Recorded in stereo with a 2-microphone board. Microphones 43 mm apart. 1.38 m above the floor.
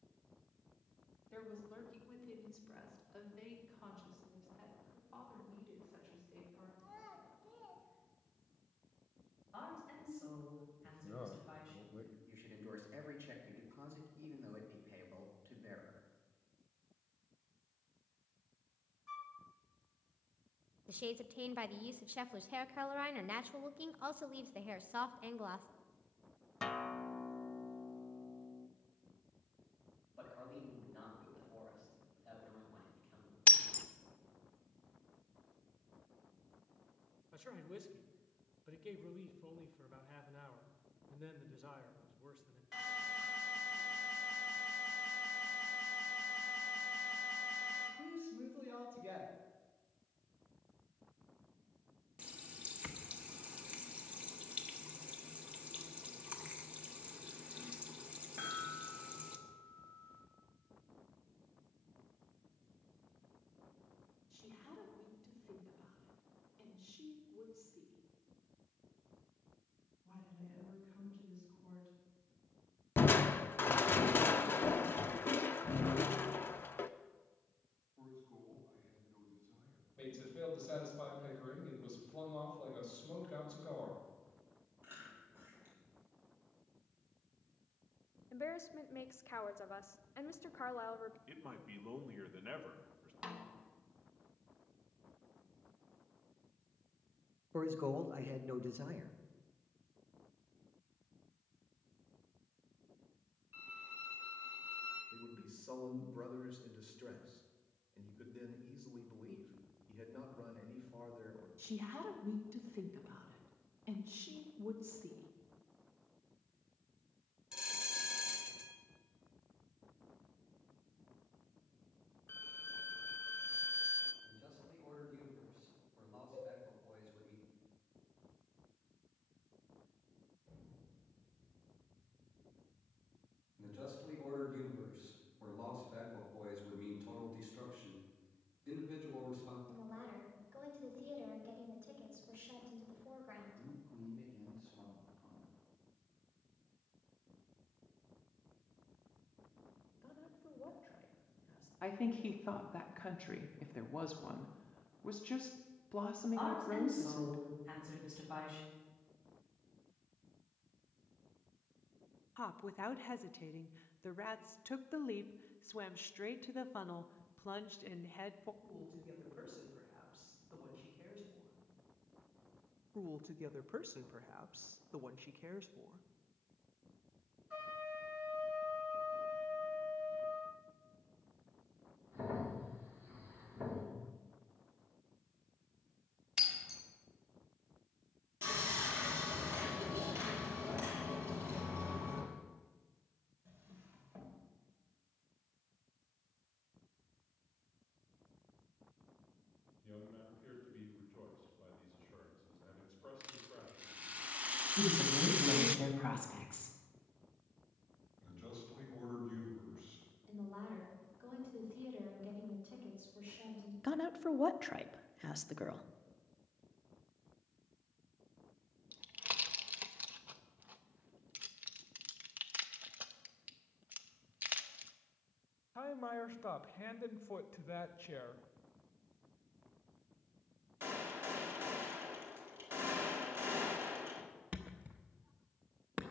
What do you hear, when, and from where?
1.3 s a woman speaking: 30° left (ahead or behind), 2.5 m; by 6.7 s 25° right (ahead or behind), 3.5 m
6.8 s a child speaking: 30° right (ahead or behind), 3.5 m
9.5 s a woman speaking: 10° right (ahead or behind), 7.5 m
10.8 s a man speaking: 15° left (ahead or behind), 0.9 m
12.3 s a man speaking: 90° right, 3 m
19.1 s a flute: 10° right (ahead or behind), 1.1 m
20.9 s a woman speaking: 40° right (ahead or behind), 0.5 m
26.6 s a guitar: 10° left (ahead or behind), 0.6 m
30.2 s a man speaking: 10° right (ahead or behind), 7 m
33.5 s breaking glass: 30° left (ahead or behind), 0.6 m
37.3 s a man speaking: 15° right (ahead or behind), 1.4 m
42.7 s an alarm: 5° right (ahead or behind), 6 m
48.0 s a woman speaking: 55° right (ahead or behind), 3 m
52.2 s a running tap: 30° right (ahead or behind), 1.0 m
58.4 s a chime: 80° right, 3.5 m
64.3 s a woman speaking: centre (ahead or behind), 3.5 m
70.0 s a woman speaking: 25° right (ahead or behind), 7.5 m
73.0 s crushing: 55° left (ahead or behind), 0.5 m
78.0 s a man speaking: 80° right, 6.5 m
80.0 s a man speaking: 15° left (ahead or behind), 6 m
84.8 s chewing: 55° right (ahead or behind), 4.5 m
88.3 s a woman speaking: 85° left, 0.6 m
91.3 s a man speaking: 35° right (ahead or behind), 1.1 m
93.2 s a snare drum: 25° right (ahead or behind), 1.4 m
97.5 s a man speaking: 65° right (ahead or behind), 1.0 m
103.5 s a violin: 65° right (ahead or behind), 3 m
105.1 s a man speaking: 20° right (ahead or behind), 1.6 m
111.6 s a woman speaking: 80° right, 2.0 m
117.5 s a bell: 20° right (ahead or behind), 1.5 m
122.3 s a violin: 65° left (ahead or behind), 0.7 m
124.2 s a man speaking: 20° right (ahead or behind), 6.5 m
126.3 s a cowbell: 15° left (ahead or behind), 3.5 m
130.4 s an explosion: 20° right (ahead or behind), 7.5 m
133.6 s a man speaking: 20° right (ahead or behind), 7 m
139.7 s a woman speaking: 65° right (ahead or behind), 4.5 m
143.6 s a man speaking: 5° left (ahead or behind), 3 m
150.0 s a woman speaking: 40° left (ahead or behind), 1.3 m
151.8 s a woman speaking: 30° left (ahead or behind), 0.8 m
156.4 s a woman speaking: 20° right (ahead or behind), 7 m
162.4 s a woman speaking: 60° left (ahead or behind), 0.6 m
168.6 s a woman speaking: 35° right (ahead or behind), 5.5 m
172.9 s a woman speaking: 60° right (ahead or behind), 0.6 m
177.5 s a trumpet: 25° right (ahead or behind), 6 m
182.1 s a crack: 65° right (ahead or behind), 4.5 m
186.4 s breaking glass: 20° right (ahead or behind), 3 m
188.4 s sawing: 80° right, 6 m
193.4 s a drawer: 70° right (ahead or behind), 2.5 m
199.8 s a man speaking: 15° left (ahead or behind), 5 m
203.2 s a rattle: 35° right (ahead or behind), 0.5 m
204.8 s a woman speaking: 30° left (ahead or behind), 2.5 m
208.2 s a man speaking: 20° right (ahead or behind), 7.5 m
210.3 s a woman speaking: 40° right (ahead or behind), 3.5 m
213.8 s a woman speaking: centre (ahead or behind), 0.6 m
218.9 s a pop: 40° right (ahead or behind), 0.5 m
225.8 s a man speaking: 65° left (ahead or behind), 0.6 m
230.8 s a gunshot: 65° right (ahead or behind), 1.8 m
234.5 s a thud: 40° right (ahead or behind), 0.9 m